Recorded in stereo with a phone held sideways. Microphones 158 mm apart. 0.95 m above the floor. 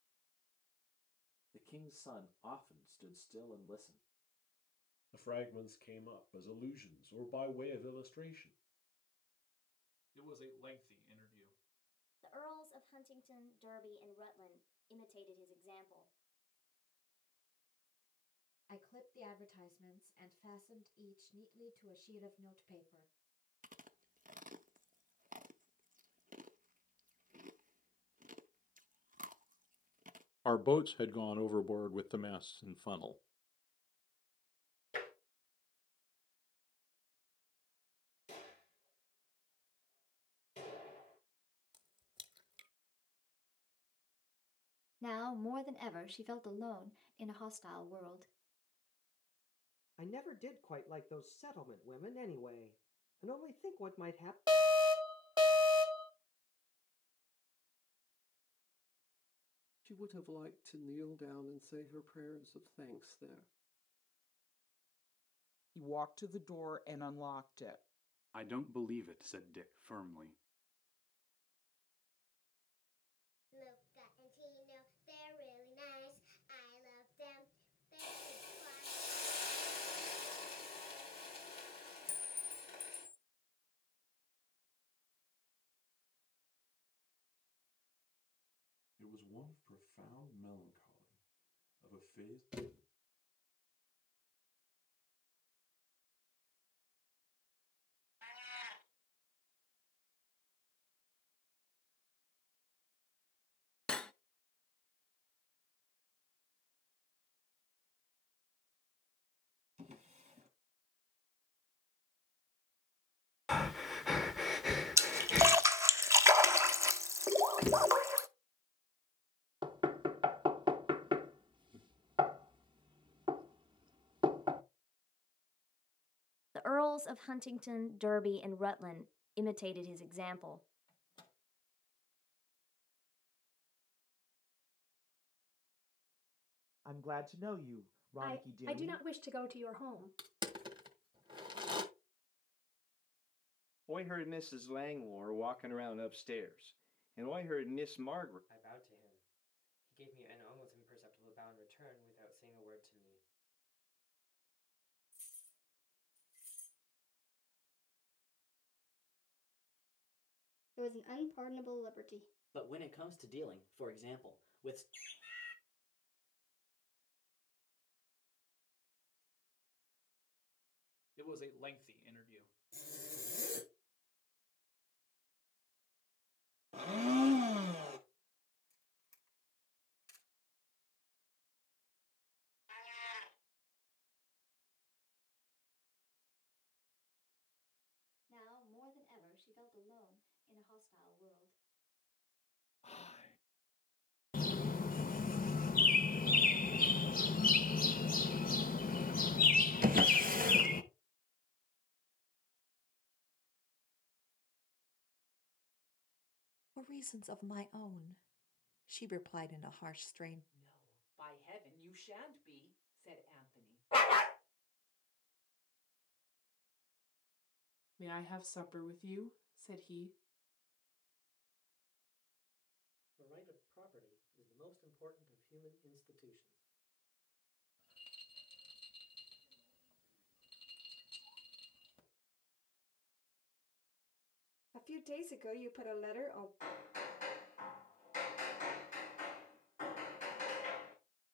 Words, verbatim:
The king's son often stood still and listened. The fragments came up as allusions or by way of illustration. It was a lengthy interview. The Earls of Huntingdon, Derby, and Rutland imitated his example. I clipped the advertisements and fastened each neatly to a sheet of notepaper. Our boats had gone overboard with the masts and funnel. Now, more than ever, she felt alone in a hostile world. I never did quite like those settlement women anyway, and only think what might happen. She would have liked to kneel down and say her prayers of thanks there. He walked to the door and unlocked it. I don't believe it, said Dick firmly. Luca and Tino, they're really nice. I love them. They're really It was one of profound melancholy, of a phase. The Earls of Huntingdon, Derby, and Rutland imitated his example. I'm glad to know you, Ronicky Jimmy. I do not wish to go to your home. I heard Missus Langmore walking around upstairs, and I heard Miss Margaret. I bowed to him. He gave me an almost imperceptible bow in return without saying a word to me. It was an unpardonable liberty. But when it comes to dealing, for example, with... It was a lengthy interview. Now, more than ever, she felt alone in a hostile world. I... For reasons of my own, she replied in a harsh strain. No, by heaven, you shan't be, said Anthony. May I have supper with you? Said he. The right of property is the most important of human institutions. A few days ago you put a letter on...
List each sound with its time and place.
1.5 s a man speaking: 20° left (ahead or behind), 1.6 m
5.1 s a man speaking: 75° left (ahead or behind), 1.4 m
10.2 s a man speaking: 40° left (ahead or behind), 7 m
12.2 s a woman speaking: 35° left (ahead or behind), 2.5 m
18.7 s a woman speaking: 60° left (ahead or behind), 7 m
23.6 s chewing: 60° right (ahead or behind), 0.6 m
30.4 s a man speaking: 30° left (ahead or behind), 0.5 m
34.9 s tapping: 55° left (ahead or behind), 4 m
38.3 s a gunshot: 45° left (ahead or behind), 7.5 m
41.7 s a crack: 30° right (ahead or behind), 0.8 m
45.0 s a woman speaking: centre (ahead or behind), 1.9 m
50.0 s a man speaking: 45° left (ahead or behind), 0.7 m
54.5 s an alarm: 30° right (ahead or behind), 1.3 m
59.9 s a woman speaking: 15° left (ahead or behind), 1.6 m
65.8 s a woman speaking: 25° left (ahead or behind), 0.7 m
68.3 s a man speaking: 5° right (ahead or behind), 0.7 m
73.5 s singing: 75° left (ahead or behind), 2.5 m
78.0 s a hiss: 40° left (ahead or behind), 5.5 m
82.1 s a clink: 70° left (ahead or behind), 0.6 m
89.0 s a man speaking: 65° left (ahead or behind), 6.5 m
92.5 s a thud: 5° right (ahead or behind), 1.7 m
98.2 s a cat meowing: 15° right (ahead or behind), 3 m
103.9 s cutlery clinking: 5° left (ahead or behind), 0.6 m
109.8 s a drawer: 45° right (ahead or behind), 1.9 m
113.5 s breathing: centre (ahead or behind), 0.6 m
115.0 s a splash: 15° right (ahead or behind), 0.6 m
117.6 s a thud: 10° left (ahead or behind), 0.6 m
119.6 s knocking: 30° right (ahead or behind), 0.6 m
126.5 s a woman speaking: 5° right (ahead or behind), 0.8 m
130.9 s a microwave: 30° left (ahead or behind), 1.7 m
136.8 s a man speaking: 20° right (ahead or behind), 0.6 m
138.2 s a woman speaking: 15° right (ahead or behind), 2 m
140.2 s crushing: 30° right (ahead or behind), 1.5 m
143.9 s a man speaking: 5° left (ahead or behind), 1.4 m
148.5 s a man speaking: 60° left (ahead or behind), 4 m
155.1 s keys jangling: 50° left (ahead or behind), 5 m
160.8 s a woman speaking: 50° left (ahead or behind), 1.0 m
162.5 s a man speaking: 45° left (ahead or behind), 2.5 m
164.9 s a bird: 10° left (ahead or behind), 1.7 m
171.2 s a man speaking: 60° left (ahead or behind), 2 m
172.7 s a zipper: 65° left (ahead or behind), 7 m
176.7 s a blender: 45° right (ahead or behind), 1.3 m
178.7 s a camera shutter: 20° left (ahead or behind), 2.5 m
182.7 s a cat meowing: 50° left (ahead or behind), 2 m
188.3 s a woman speaking: 45° left (ahead or behind), 5.5 m
192.8 s whispering: 45° left (ahead or behind), 0.6 m
194.3 s a bird: 65° left (ahead or behind), 0.8 m
199.8 s a drawer: 65° right (ahead or behind), 0.7 m
206.8 s a woman speaking: 60° left (ahead or behind), 0.8 m
210.5 s a woman speaking: 45° left (ahead or behind), 5 m
213.9 s a dog barking: 35° left (ahead or behind), 2.5 m
218.0 s a woman speaking: 25° left (ahead or behind), 1.9 m
223.2 s a man speaking: 25° left (ahead or behind), 3.5 m
227.8 s a rattle: 35° left (ahead or behind), 2.5 m
234.7 s a woman speaking: 50° left (ahead or behind), 2.5 m
236.6 s hammering: 50° left (ahead or behind), 5 m